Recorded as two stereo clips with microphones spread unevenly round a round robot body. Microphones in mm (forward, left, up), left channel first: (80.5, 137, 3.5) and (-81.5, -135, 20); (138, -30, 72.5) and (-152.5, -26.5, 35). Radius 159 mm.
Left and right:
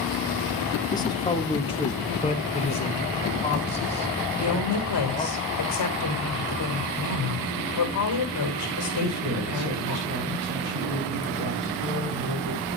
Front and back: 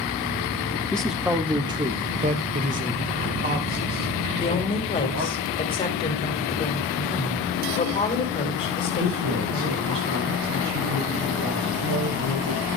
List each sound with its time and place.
0.9 s a man speaking: 100° left, 0.7 m; by 5.4 s 130° left, 2.5 m
4.4 s a woman speaking: 75° left, 2.5 m
9.0 s a man speaking: 170° right, 6 m